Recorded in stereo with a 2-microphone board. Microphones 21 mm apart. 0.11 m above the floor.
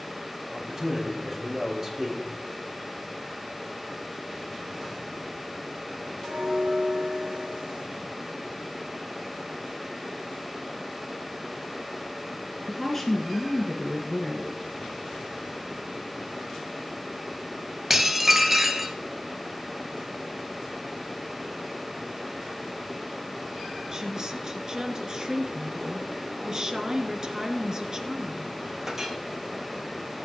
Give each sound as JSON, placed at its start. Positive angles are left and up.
{"t": 0.5, "sound": "a man speaking", "side_deg": -30, "distance_m": 4.0}
{"t": 6.2, "sound": "a bell", "side_deg": -80, "distance_m": 2.5}
{"t": 12.7, "sound": "a woman speaking", "side_deg": 15, "distance_m": 1.7}
{"t": 17.9, "sound": "dishes clattering", "side_deg": -10, "distance_m": 1.3}
{"t": 23.9, "sound": "a woman speaking", "side_deg": -30, "distance_m": 1.4}
{"t": 28.9, "sound": "a clink", "side_deg": -20, "distance_m": 2.5}